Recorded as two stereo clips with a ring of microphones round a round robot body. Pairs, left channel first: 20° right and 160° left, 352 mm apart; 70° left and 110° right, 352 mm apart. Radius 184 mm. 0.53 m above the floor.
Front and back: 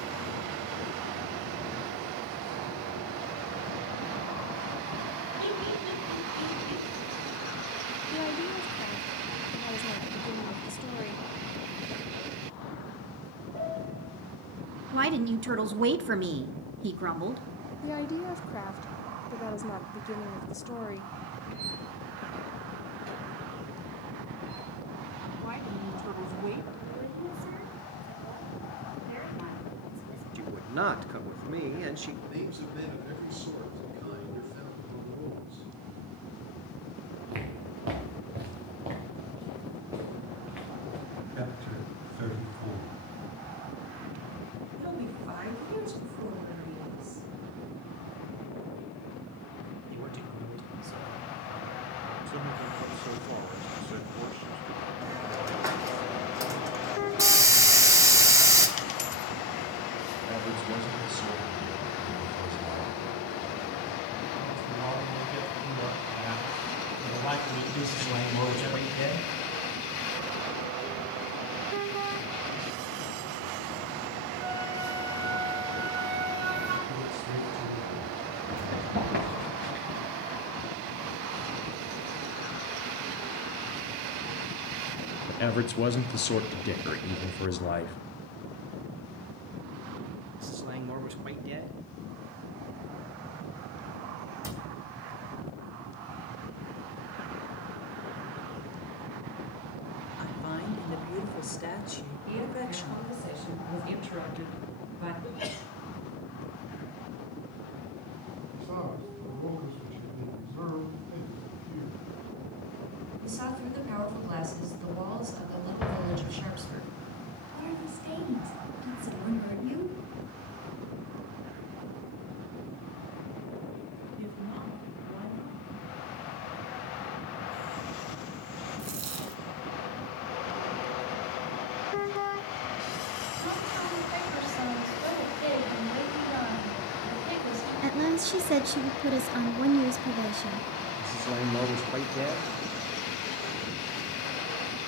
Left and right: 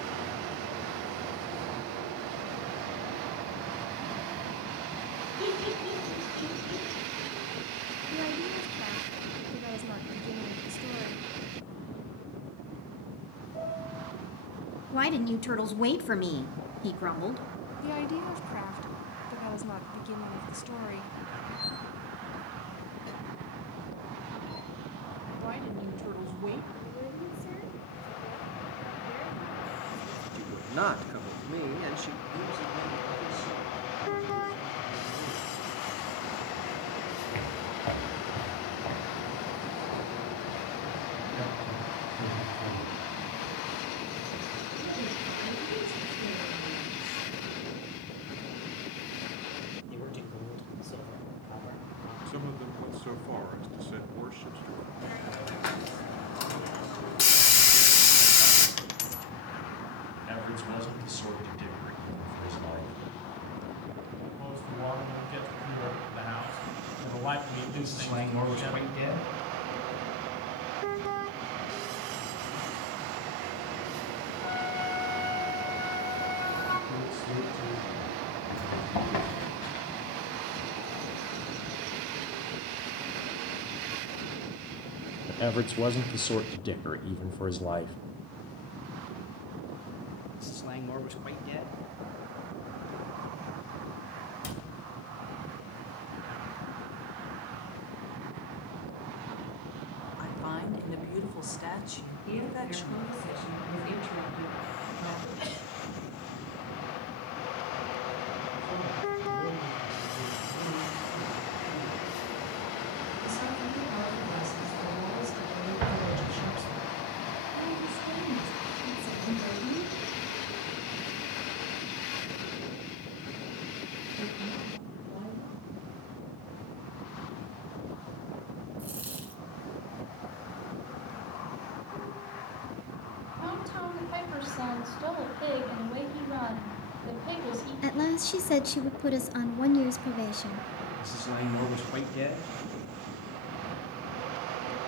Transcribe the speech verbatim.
The idea was crafty, but that is not the beginning of the story. Why didn't you turtles wait for me? He grumbled. The idea was crafty, but that is not the beginning of the story. Why didn't you turtles wait? She would not come with me, and she... Some of them went so far as to send warships to them. Edward's resonant sword gave back to the first light. What's the wrong with it? The likely to slang more was way dead. Everett wasn't the sort to dicker, even for his life. Missus Langmore was quite dead. I find in the beautiful statue either that conversation was interrupted by At last she said she would put us on one year's probation. Missus Langmore was quite dead.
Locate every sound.
5.4 s laughter: 170° left, 7 m; by 6.8 s 165° left, 6.5 m
8.1 s a woman speaking: 75° right, 0.9 m
13.5 s a piano: 130° left, 7 m
14.9 s a woman speaking: 115° left, 1.0 m
17.8 s a woman speaking: 55° left, 0.9 m
21.5 s a squeak: 145° left, 5 m
25.4 s a woman speaking: 165° right, 1.2 m
26.7 s a woman speaking: 130° left, 2.5 m
30.4 s a man speaking: 155° right, 1.0 m
32.2 s a man speaking: 140° left, 7.5 m
37.3 s footsteps: 110° left, 3 m; by 41.0 s 65° left, 4.5 m
41.4 s a man speaking: 160° left, 7 m
44.8 s a woman speaking: 135° left, 6.5 m
49.9 s a man speaking: 135° left, 2 m
52.3 s a man speaking: 160° right, 1.4 m
55.0 s a hiss: 80° left, 1.7 m
58.8 s a dropped coin: 45° left, 1.3 m
60.1 s a man speaking: 80° left, 3.5 m
64.4 s a man speaking: 65° left, 5 m
67.8 s a man speaking: 30° left, 3.5 m
74.4 s a flute: 145° left, 2.5 m
76.9 s a man speaking: 135° left, 3.5 m
78.5 s running footsteps: 90° left, 6 m; by 79.8 s 100° left, 5 m
85.3 s a man speaking: straight ahead, 0.7 m
90.4 s a man speaking: 110° left, 1.1 m
94.4 s a cupboard door: 75° left, 3 m
100.2 s a woman speaking: 40° left, 1.6 m
102.3 s a woman speaking: 130° left, 8 m
105.2 s a sneeze: 45° left, 2.5 m
108.5 s a man speaking: 130° left, 3 m
113.2 s a woman speaking: 175° left, 5.5 m
115.8 s an explosion: 115° right, 0.5 m
117.5 s a woman speaking: 110° left, 4.5 m
124.2 s a woman speaking: 135° left, 7.5 m
128.8 s a dropped coin: 160° left, 1.6 m
133.4 s a woman speaking: 170° left, 3.5 m
137.8 s a woman speaking: 115° left, 0.8 m
141.0 s a man speaking: 80° left, 1.3 m